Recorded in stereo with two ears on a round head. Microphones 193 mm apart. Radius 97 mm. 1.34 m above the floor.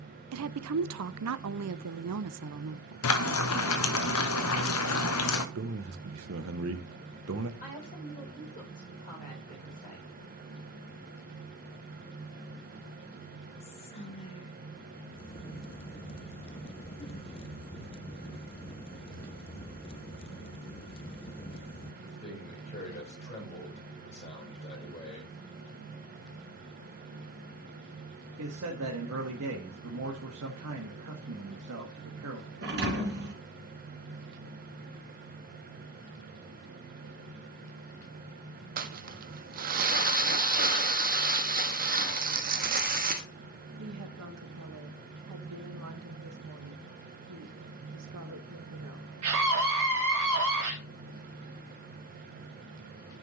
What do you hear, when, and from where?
0.3 s a woman speaking: 75° right (ahead or behind), 0.6 m
3.0 s frying: 70° left (ahead or behind), 1.0 m
5.5 s a man speaking: 65° right (ahead or behind), 1.0 m
7.6 s a woman speaking: 40° left (ahead or behind), 6.5 m
13.6 s whispering: 25° left (ahead or behind), 1.0 m
15.1 s a crack: 25° left (ahead or behind), 0.6 m
22.0 s a man speaking: 30° left (ahead or behind), 5 m
28.4 s a man speaking: 80° right, 1.8 m
32.6 s a thud: 55° right (ahead or behind), 3.5 m
38.8 s crumpling: 40° right (ahead or behind), 1.1 m
43.8 s a woman speaking: 85° right, 1.8 m
49.2 s a scream: 85° right, 1.8 m